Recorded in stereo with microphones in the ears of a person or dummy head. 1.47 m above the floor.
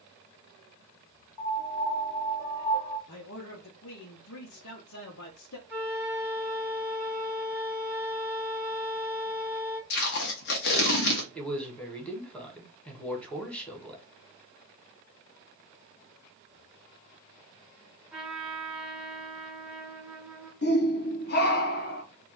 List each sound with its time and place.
1.4 s a piano: 25° left (ahead or behind), 0.6 m
3.1 s a man speaking: 75° left (ahead or behind), 0.8 m
5.7 s a flute: 5° right (ahead or behind), 1.5 m
9.9 s tape being pulled: 60° left (ahead or behind), 0.8 m
11.3 s a man speaking: 5° left (ahead or behind), 1.3 m
18.1 s a trumpet: 5° right (ahead or behind), 0.9 m
20.6 s a shout: 45° left (ahead or behind), 0.7 m